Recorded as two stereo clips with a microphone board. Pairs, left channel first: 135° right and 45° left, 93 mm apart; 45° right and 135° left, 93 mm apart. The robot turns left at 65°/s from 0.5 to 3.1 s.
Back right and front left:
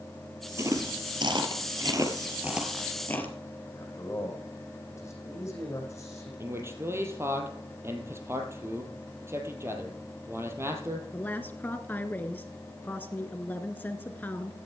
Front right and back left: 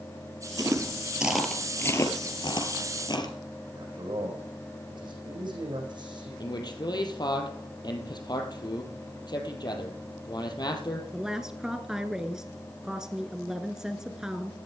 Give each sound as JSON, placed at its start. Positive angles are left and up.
{"t": 0.6, "sound": "chewing", "azimuth_deg": 100, "distance_m": 2.0}
{"t": 3.8, "sound": "a man speaking", "azimuth_deg": 170, "distance_m": 5.0}
{"t": 6.4, "sound": "a man speaking", "azimuth_deg": -10, "distance_m": 3.0}
{"t": 11.1, "sound": "a woman speaking", "azimuth_deg": -155, "distance_m": 1.2}